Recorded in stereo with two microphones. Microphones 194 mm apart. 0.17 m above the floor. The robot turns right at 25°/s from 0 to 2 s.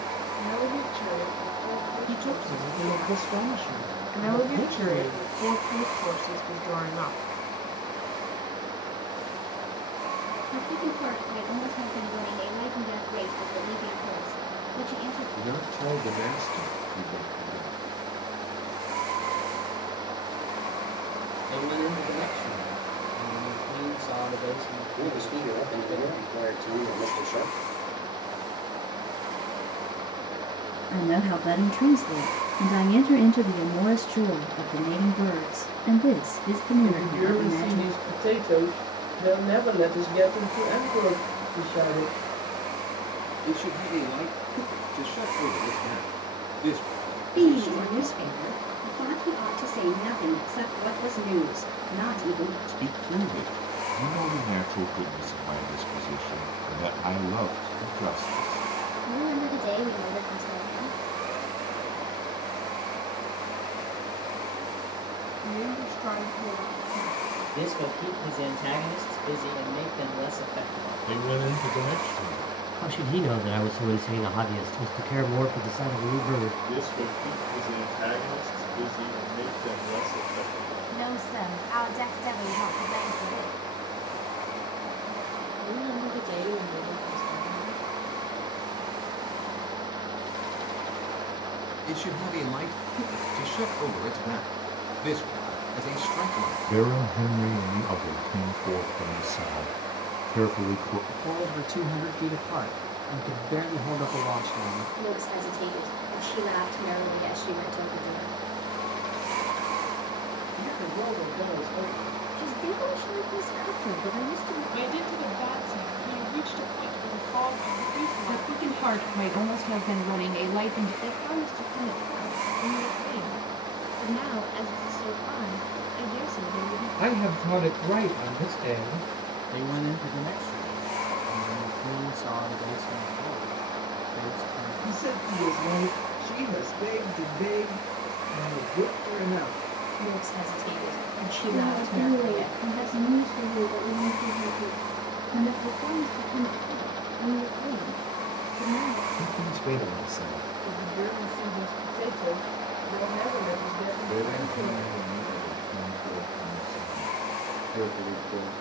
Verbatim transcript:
He took me with a look of astonishment. An elegant tray with four plate courses was drawing up. Her picking part might almost have been running a life and death race with the leaping horse, but she answered, "Do not tell the master," he begged her. They went into the next room, and the queen saw the basin of food. The speaker up in here, inquired Tom of Mister Sharp. I know how budding trees look, and I enter into the amorous joy of the mating birds, and this is the miracle of imagination. These potatoes, they'll never let us get into Antwerp, he shouted. It should be a light cooker to shut over this map. This Bees or newspaper. I thought he ought to say nothing except what was news, not even. Speak clearly. You know the natural goodness of my disposition, and that I love to do justice. You remember the day we motored from Snowham? This will keep his antagonists busy and make them less effective. They went into the next room. How should he know that I was so insane a hobbyist as to care more for the sight of a new bird? This will keep his antagonists busy and make them less effective. No, sir, our deaf devil is not to blame for it. You remember the day we motored from Snowham? It should have a light cooker to shut over its back. This one as a strike light. Baron Henry and the other came forth from the cell, carefully crooked. The poles were two hundred feet apart, and could barely hold up a watchline. Lois hesitated, and she laughed merrily as she went over there. You can roll the bells over. She's devilish like Miss Cuthbert, but I used to... By dint of advancing, he reached a point where the fog and the police line... Her quickened heart might almost have been running a light into... They promised to come at once, when you came. But now, as it is so fine, I dare say they will be... I have thought it right on this day. They went into the next room, and when the queen saw the basin of gold, face turned. He said to his wife, she has begged and begged, and will give her enough. Lois hesitated, and she laughed merrily. I have some news for you that will make you happy, and that they promised to come at once, when you came. But now... You please wait on my son. If you barely see these potatoes, they'll never let us get into Antwerp. Carefully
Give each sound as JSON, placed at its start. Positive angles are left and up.
{"t": 0.4, "sound": "a woman speaking", "azimuth_deg": -165, "distance_m": 3.5}
{"t": 2.1, "sound": "a woman speaking", "side_deg": -75, "distance_m": 4.5}
{"t": 4.1, "sound": "a woman speaking", "side_deg": 10, "distance_m": 1.1}
{"t": 10.5, "sound": "a woman speaking", "side_deg": -60, "distance_m": 4.0}
{"t": 15.3, "sound": "a man speaking", "side_deg": -60, "distance_m": 3.0}
{"t": 21.5, "sound": "a man speaking", "side_deg": -65, "distance_m": 5.5}
{"t": 25.0, "sound": "a man speaking", "side_deg": -80, "distance_m": 6.5}
{"t": 30.9, "sound": "a woman speaking", "side_deg": 50, "distance_m": 2.0}
{"t": 36.8, "sound": "a woman speaking", "side_deg": -80, "distance_m": 6.5}
{"t": 43.4, "sound": "a man speaking", "side_deg": -40, "distance_m": 3.0}
{"t": 47.4, "sound": "a woman speaking", "side_deg": -55, "distance_m": 4.0}
{"t": 52.7, "sound": "a man speaking", "side_deg": -30, "distance_m": 1.3}
{"t": 59.1, "sound": "a woman speaking", "side_deg": -75, "distance_m": 7.0}
{"t": 65.4, "sound": "a woman speaking", "side_deg": -15, "distance_m": 1.7}
{"t": 67.5, "sound": "a man speaking", "side_deg": -45, "distance_m": 3.5}
{"t": 71.1, "sound": "a man speaking", "side_deg": 45, "distance_m": 2.0}
{"t": 72.8, "sound": "a man speaking", "side_deg": 5, "distance_m": 1.1}
{"t": 76.7, "sound": "a man speaking", "side_deg": -80, "distance_m": 7.0}
{"t": 80.9, "sound": "a woman speaking", "side_deg": 15, "distance_m": 1.7}
{"t": 85.6, "sound": "a woman speaking", "side_deg": -70, "distance_m": 5.5}
{"t": 91.8, "sound": "a man speaking", "side_deg": 0, "distance_m": 1.7}
{"t": 96.7, "sound": "a man speaking", "side_deg": -15, "distance_m": 1.0}
{"t": 101.1, "sound": "a man speaking", "side_deg": -20, "distance_m": 1.4}
{"t": 105.0, "sound": "a woman speaking", "side_deg": -70, "distance_m": 7.0}
{"t": 110.6, "sound": "a man speaking", "side_deg": -70, "distance_m": 4.5}
{"t": 112.4, "sound": "a woman speaking", "side_deg": 10, "distance_m": 2.5}
{"t": 114.7, "sound": "a woman speaking", "side_deg": 30, "distance_m": 1.5}
{"t": 118.3, "sound": "a woman speaking", "side_deg": -30, "distance_m": 2.0}
{"t": 121.0, "sound": "a woman speaking", "side_deg": 0, "distance_m": 2.0}
{"t": 127.0, "sound": "a man speaking", "side_deg": -50, "distance_m": 3.0}
{"t": 129.5, "sound": "a man speaking", "side_deg": -15, "distance_m": 1.3}
{"t": 134.8, "sound": "a woman speaking", "side_deg": -75, "distance_m": 3.5}
{"t": 140.0, "sound": "a woman speaking", "side_deg": -70, "distance_m": 4.0}
{"t": 141.5, "sound": "a woman speaking", "side_deg": -65, "distance_m": 5.0}
{"t": 145.6, "sound": "a woman speaking", "side_deg": -65, "distance_m": 3.5}
{"t": 149.2, "sound": "a man speaking", "side_deg": 40, "distance_m": 1.8}
{"t": 150.7, "sound": "a woman speaking", "side_deg": -65, "distance_m": 3.5}
{"t": 154.1, "sound": "a man speaking", "side_deg": -50, "distance_m": 3.5}